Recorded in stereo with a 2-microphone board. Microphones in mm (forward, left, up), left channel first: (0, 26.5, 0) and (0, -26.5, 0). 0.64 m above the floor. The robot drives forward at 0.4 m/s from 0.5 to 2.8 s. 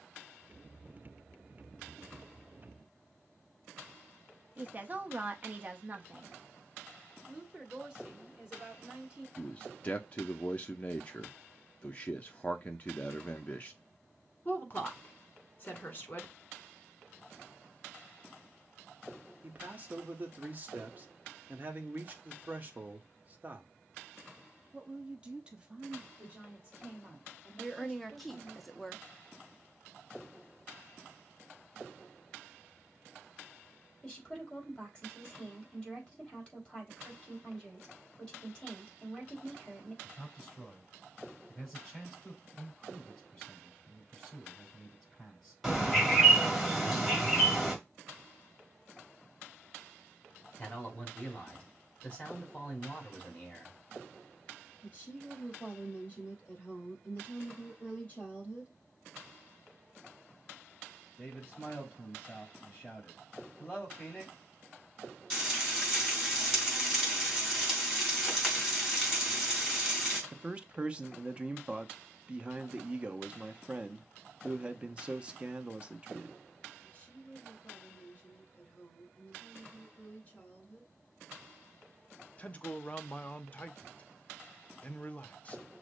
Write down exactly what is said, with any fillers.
He says, all right, and he does nothing. Luther Dorsen is about nineteen... Who is deaf to the voice of nature, though she has hearkened to that of ambition. Twelve o'clock, said Hurstwood. He passed over the three steps, and having reached the threshold, stopped. What will you do to find the giants came up? We are earning our keep, as it were. She put a golden box into his hand and directed him how to apply the perfume unguents which it contained, and where to meet her. It's not destroyed. It has a chance to improve its percentage when the pursuer has made its pass. And all at once realized the sound of falling water was in the air. Had she heard her father mention it at home in the time of her early childhood? David smiled to himself and shouted, "Hello, Phoenix." The first person in the dream thoughts behind the ego was my friend, who had been so scandalously treated. Had she heard her father mention it at home in the time of her early childhood? Tentacle around my arm tightened, then relaxed.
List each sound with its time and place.
4.6 s a woman speaking: 35° right (ahead or behind), 0.8 m
7.3 s a woman speaking: 15° right (ahead or behind), 1.2 m
9.4 s a man speaking: 25° left (ahead or behind), 0.5 m
14.4 s a woman speaking: 35° left (ahead or behind), 1.7 m
19.4 s a man speaking: 35° right (ahead or behind), 1.1 m
24.7 s a woman speaking: 20° right (ahead or behind), 1.0 m
26.2 s a woman speaking: 15° right (ahead or behind), 1.8 m
27.6 s a woman speaking: centre (ahead or behind), 0.6 m
34.0 s a woman speaking: 15° left (ahead or behind), 2.5 m
40.0 s a man speaking: centre (ahead or behind), 4 m
45.6 s a bird: centre (ahead or behind), 1.6 m
50.6 s a man speaking: 20° left (ahead or behind), 2.5 m
54.8 s a woman speaking: 25° left (ahead or behind), 3.5 m
61.2 s a man speaking: 25° left (ahead or behind), 3.5 m
65.3 s frying: 10° left (ahead or behind), 4.5 m
70.3 s a man speaking: 25° right (ahead or behind), 0.6 m
76.8 s a woman speaking: 25° left (ahead or behind), 2.5 m
82.4 s a man speaking: 25° left (ahead or behind), 0.6 m